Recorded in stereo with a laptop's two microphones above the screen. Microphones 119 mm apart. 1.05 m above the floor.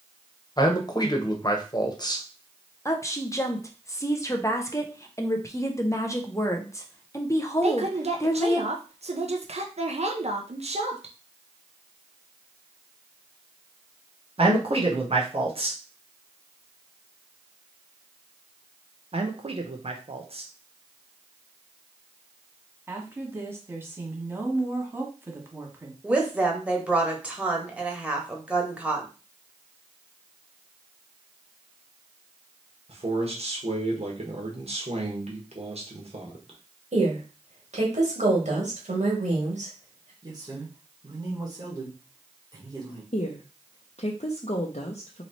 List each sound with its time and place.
0.6 s a man speaking: 35° left (ahead or behind), 1.1 m
2.9 s a woman speaking: 25° left (ahead or behind), 0.5 m
7.6 s a woman speaking: 60° right (ahead or behind), 0.8 m
14.4 s a man speaking: 50° right (ahead or behind), 0.9 m
19.1 s a man speaking: 50° right (ahead or behind), 0.6 m
22.9 s a woman speaking: 20° right (ahead or behind), 1.6 m
26.0 s a woman speaking: 10° right (ahead or behind), 1.4 m
32.9 s a man speaking: 55° right (ahead or behind), 1.4 m
36.9 s a woman speaking: 70° right (ahead or behind), 1.8 m
40.2 s a man speaking: 30° right (ahead or behind), 1.4 m
43.1 s a woman speaking: 65° left (ahead or behind), 0.6 m